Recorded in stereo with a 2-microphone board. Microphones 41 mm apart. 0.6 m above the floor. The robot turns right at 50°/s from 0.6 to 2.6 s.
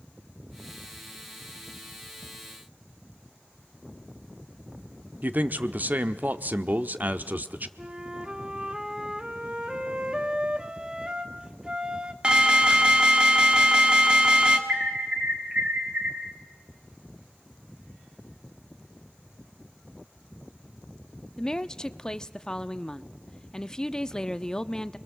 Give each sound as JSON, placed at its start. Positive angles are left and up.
{"t": 5.2, "sound": "a man speaking", "side_deg": -45, "distance_m": 1.0}
{"t": 7.8, "sound": "a flute", "side_deg": -20, "distance_m": 1.1}
{"t": 12.2, "sound": "an alarm", "side_deg": -25, "distance_m": 1.9}
{"t": 14.7, "sound": "an alarm", "side_deg": -35, "distance_m": 3.5}
{"t": 21.4, "sound": "a woman speaking", "side_deg": 15, "distance_m": 0.6}